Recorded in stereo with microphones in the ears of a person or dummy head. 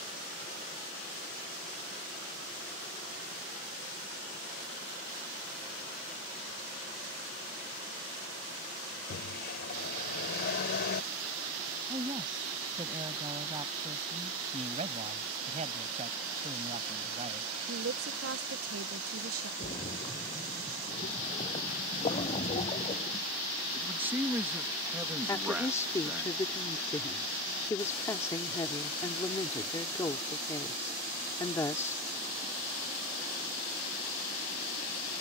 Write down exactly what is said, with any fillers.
Oh yes, said Aragorn without cursing. The red one, it had no effect, filling me up in desire. He looks across the table to the shepherd. It would seem as if heaven's After his speech had returned to him, she was passing heavy and lamented their doleful fate, and thus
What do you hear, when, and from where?
9.1 s a microwave: 60° left (ahead or behind)
11.9 s a woman speaking: 30° right (ahead or behind)
14.5 s a man speaking: 40° right (ahead or behind)
17.7 s a woman speaking: 80° right
19.6 s a splash: 35° left (ahead or behind)
23.7 s a man speaking: 5° right (ahead or behind)
25.3 s a woman speaking: 15° left (ahead or behind)